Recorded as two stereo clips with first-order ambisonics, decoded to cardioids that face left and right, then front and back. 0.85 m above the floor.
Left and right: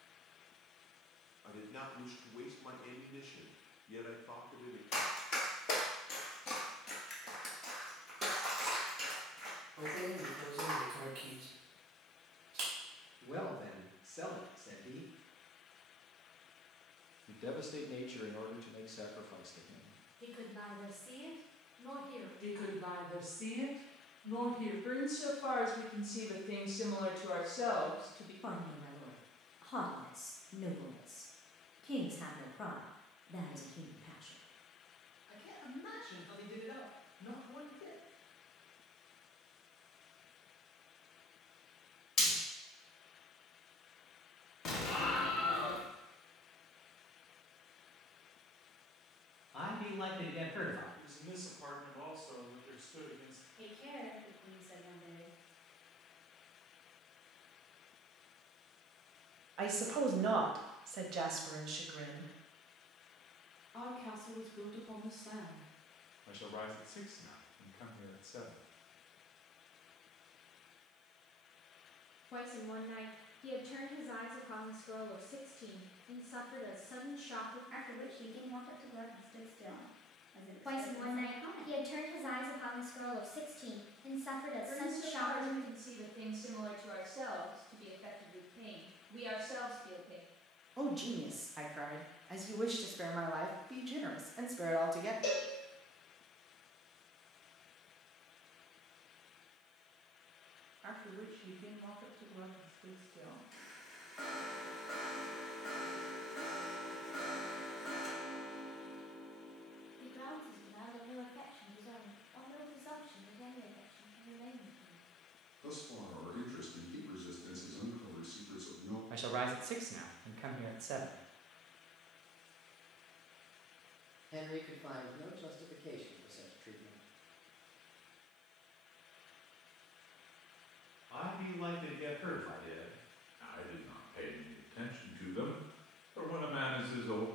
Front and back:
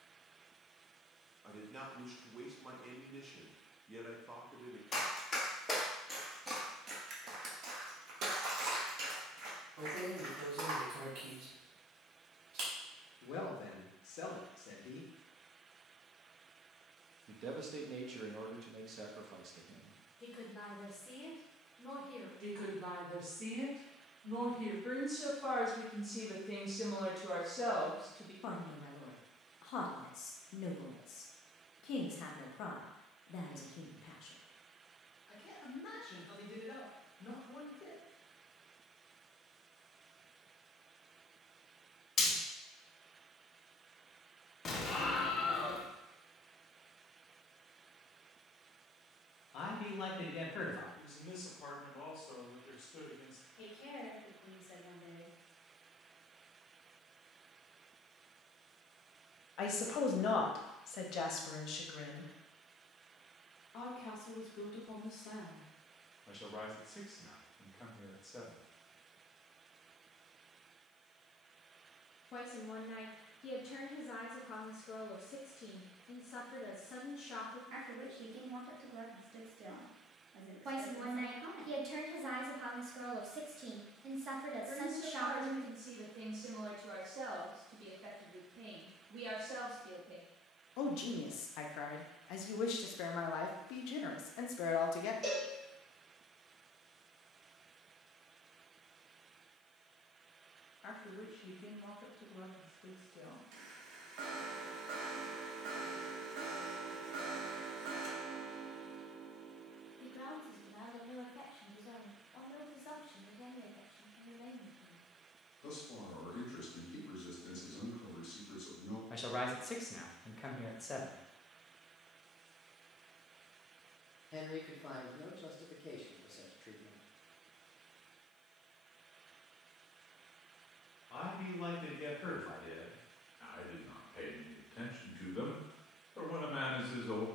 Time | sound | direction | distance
1.4 | a man speaking | 120° left | 0.7 m
4.9 | running footsteps | 60° left | 1.4 m
9.8 | keys jangling | 140° right | 1.1 m
13.2 | a man speaking | 5° left | 0.9 m
17.3 | a man speaking | 135° left | 0.6 m
20.2 | a woman speaking | 5° left | 0.9 m
22.4 | a woman speaking | 155° left | 1.9 m
24.8 | a woman speaking | 85° left | 0.7 m
28.4 | a woman speaking | 25° left | 0.7 m
35.3 | a man speaking | 55° left | 1.3 m
42.2 | frying | 50° left | 1.0 m
44.6 | an explosion | 50° left | 0.6 m
49.5 | a man speaking | 25° left | 0.9 m
51.0 | a man speaking | 5° left | 1.3 m
53.5 | a woman speaking | 5° left | 1.2 m
59.6 | a woman speaking | 45° right | 0.7 m
63.7 | a woman speaking | 20° left | 1.1 m
66.3 | a man speaking | 90° left | 0.7 m
72.3 | a woman speaking | 50° left | 0.8 m
77.7 | a woman speaking | straight behind | 1.2 m
80.7 | a woman speaking | 150° left | 0.9 m
84.7 | a woman speaking | 170° right | 1.9 m
90.8 | a man speaking | 10° right | 0.5 m
95.2 | a cowbell | 115° left | 1.4 m
100.8 | a woman speaking | 45° right | 0.7 m
103.5 | a chime | 165° left | 0.9 m
110.0 | a woman speaking | 45° left | 1.4 m
115.6 | a man speaking | 25° left | 1.3 m
119.1 | a man speaking | 75° right | 0.5 m
124.3 | a man speaking | 10° left | 0.7 m
131.1 | a man speaking | 50° left | 1.4 m
133.4 | a man speaking | 75° left | 1.3 m